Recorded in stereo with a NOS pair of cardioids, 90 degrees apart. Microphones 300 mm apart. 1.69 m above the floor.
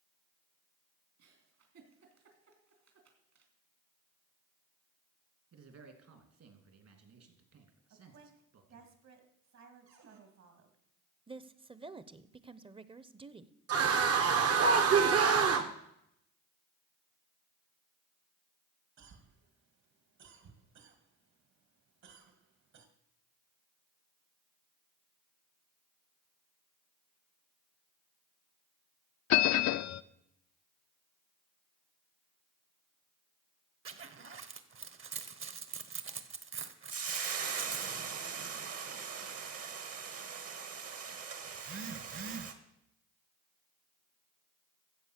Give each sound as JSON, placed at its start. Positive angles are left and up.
{"t": 1.2, "sound": "a giggle", "azimuth_deg": -60, "distance_m": 3.0}
{"t": 5.5, "sound": "a man speaking", "azimuth_deg": -60, "distance_m": 3.0}
{"t": 7.9, "sound": "a woman speaking", "azimuth_deg": -65, "distance_m": 3.0}
{"t": 9.9, "sound": "a cupboard door", "azimuth_deg": -60, "distance_m": 3.5}
{"t": 11.3, "sound": "a woman speaking", "azimuth_deg": -20, "distance_m": 0.9}
{"t": 13.7, "sound": "a scream", "azimuth_deg": -50, "distance_m": 1.2}
{"t": 19.0, "sound": "a cough", "azimuth_deg": -60, "distance_m": 3.0}
{"t": 29.3, "sound": "a bell", "azimuth_deg": 60, "distance_m": 0.6}
{"t": 33.9, "sound": "a zipper", "azimuth_deg": -45, "distance_m": 1.3}
{"t": 36.9, "sound": "frying", "azimuth_deg": -50, "distance_m": 1.7}
{"t": 41.5, "sound": "a phone buzzing", "azimuth_deg": -45, "distance_m": 1.6}